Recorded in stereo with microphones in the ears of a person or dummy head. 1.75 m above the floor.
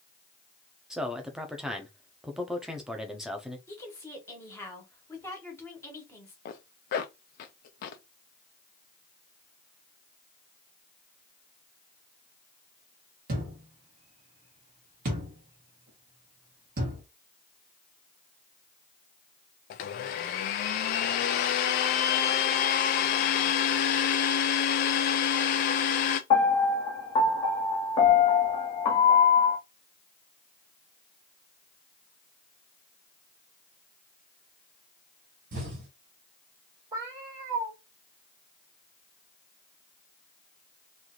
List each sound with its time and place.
0.9 s a man speaking: 5° right (ahead or behind), 0.8 m
3.7 s a woman speaking: 10° left (ahead or behind), 1.4 m
6.5 s a zipper: 40° left (ahead or behind), 0.7 m
13.3 s a thud: 50° right (ahead or behind), 1.6 m
19.7 s a blender: 40° left (ahead or behind), 0.5 m
26.3 s a piano: 15° left (ahead or behind), 1.1 m
35.5 s an explosion: 45° right (ahead or behind), 2 m
36.9 s a cat meowing: 20° right (ahead or behind), 1.0 m